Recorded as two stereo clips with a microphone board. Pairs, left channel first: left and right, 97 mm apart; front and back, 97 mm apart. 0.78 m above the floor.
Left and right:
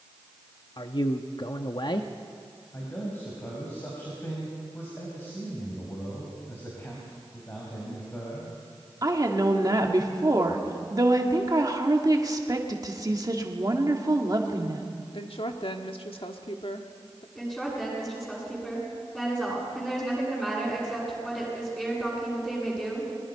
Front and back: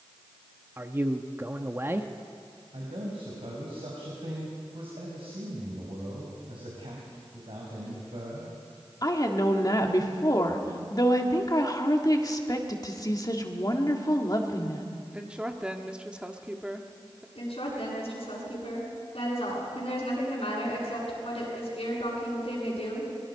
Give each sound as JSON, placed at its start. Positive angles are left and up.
{"t": 0.8, "sound": "a man speaking", "azimuth_deg": 115, "distance_m": 0.9}
{"t": 2.7, "sound": "a man speaking", "azimuth_deg": 155, "distance_m": 4.5}
{"t": 9.0, "sound": "a woman speaking", "azimuth_deg": -45, "distance_m": 1.9}
{"t": 15.1, "sound": "a woman speaking", "azimuth_deg": 100, "distance_m": 1.5}
{"t": 17.4, "sound": "a woman speaking", "azimuth_deg": 5, "distance_m": 8.5}